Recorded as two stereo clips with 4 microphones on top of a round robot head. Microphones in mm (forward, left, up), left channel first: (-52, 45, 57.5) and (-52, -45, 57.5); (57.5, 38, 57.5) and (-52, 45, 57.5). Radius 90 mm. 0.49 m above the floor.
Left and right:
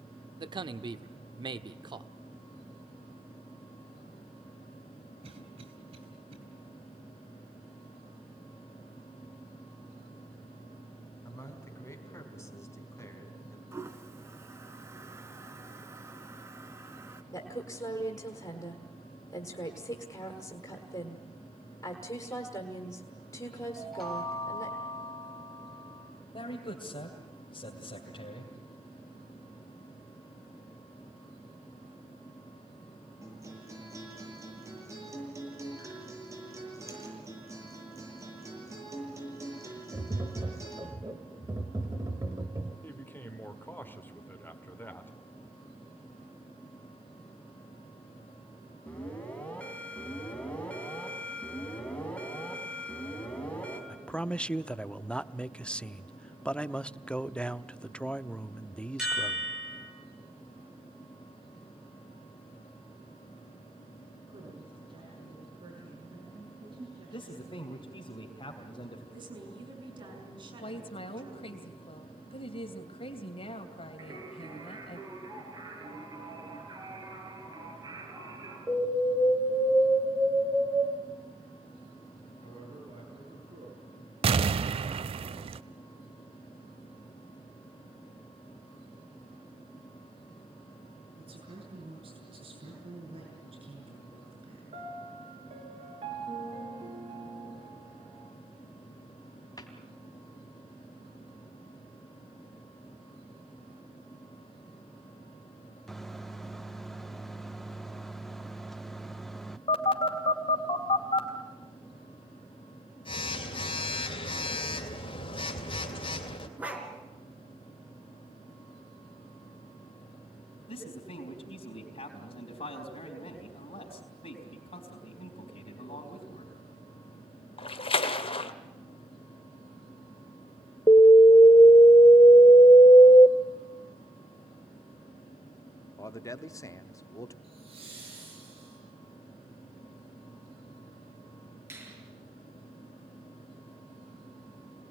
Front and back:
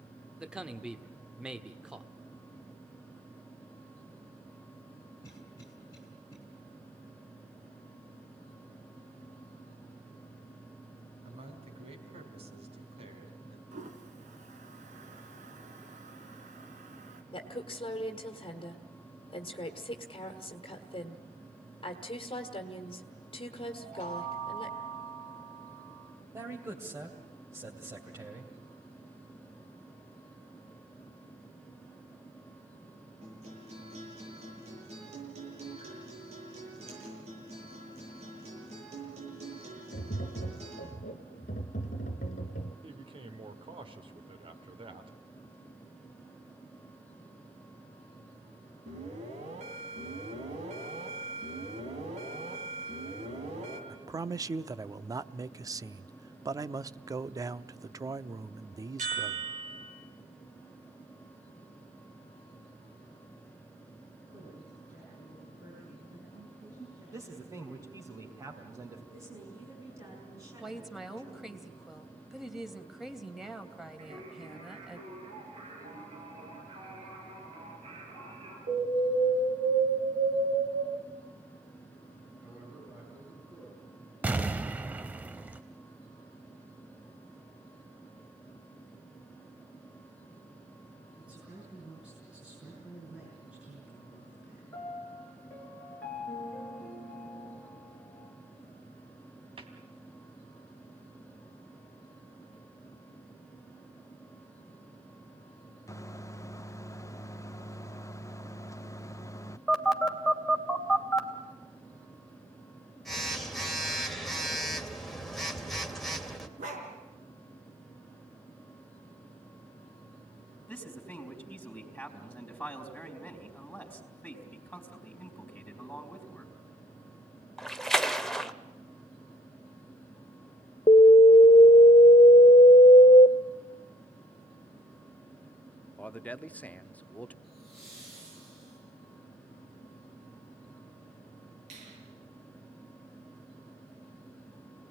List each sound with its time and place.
0.4 s a man speaking: 100° right, 1.1 m
5.2 s a cough: 70° right, 5.5 m
11.2 s a man speaking: 150° left, 4.5 m
13.7 s a toilet flushing: 150° right, 1.4 m
17.3 s a woman speaking: 40° left, 1.7 m
23.8 s a chime: straight behind, 6 m
26.3 s a man speaking: 115° left, 2.5 m
33.2 s a guitar: 145° right, 9 m
39.9 s tapping: 25° right, 1.8 m
42.8 s a man speaking: 155° left, 2.5 m
48.9 s an alarm: 165° left, 4.5 m
53.9 s a man speaking: 160° left, 0.7 m
59.0 s a chime: 175° right, 7 m
64.3 s a woman speaking: 115° right, 6.5 m
67.1 s a man speaking: 120° left, 3.5 m
69.1 s a woman speaking: 120° right, 7 m
70.6 s a woman speaking: 90° left, 3 m
74.0 s singing: 135° right, 5 m
78.7 s an alarm: 165° right, 9 m
82.4 s a man speaking: 110° right, 10 m
84.2 s an explosion: 105° right, 0.5 m
91.2 s a man speaking: 105° right, 7 m
94.7 s a piano: 80° right, 3 m
99.6 s a cupboard door: 140° left, 3 m
105.9 s a microwave: 10° left, 0.5 m
109.7 s a phone buzzing: 85° left, 2.5 m
116.6 s a dog barking: 165° right, 3.5 m
120.7 s a man speaking: 80° left, 4 m
127.6 s a splash: 80° left, 1.2 m
130.9 s an alarm: 35° left, 1.0 m
136.0 s a man speaking: 65° left, 0.9 m
137.4 s laughter: 95° right, 9.5 m
141.7 s a finger snap: 150° right, 6 m